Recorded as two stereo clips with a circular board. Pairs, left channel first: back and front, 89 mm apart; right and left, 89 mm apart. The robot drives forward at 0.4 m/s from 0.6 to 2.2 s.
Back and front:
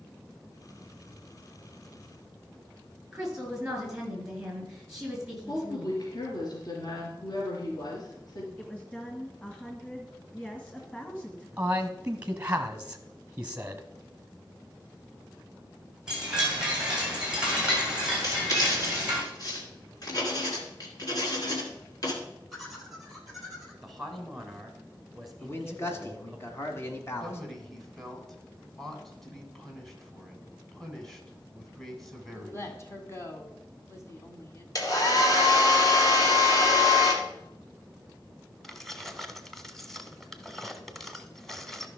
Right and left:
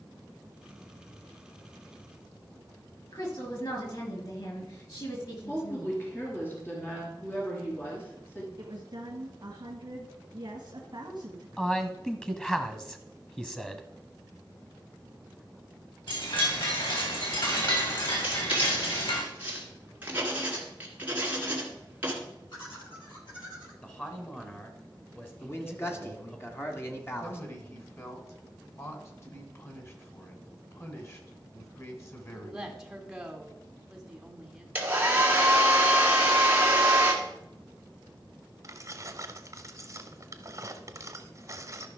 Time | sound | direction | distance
3.1 | a woman speaking | 80° right | 3.5 m
5.5 | a woman speaking | 150° right | 3 m
8.6 | a woman speaking | 110° left | 1.9 m
11.6 | a man speaking | 30° right | 1.0 m
16.1 | a chime | 80° right | 2.5 m
18.2 | writing | 155° left | 2 m
22.5 | laughter | 90° right | 4.5 m
23.8 | a man speaking | 90° right | 1.1 m
25.4 | a man speaking | 135° right | 1.4 m
27.2 | a man speaking | 95° right | 1.9 m
32.4 | a woman speaking | 170° left | 1.5 m
34.8 | a hair dryer | 155° left | 1.7 m
38.6 | keys jangling | 95° left | 0.8 m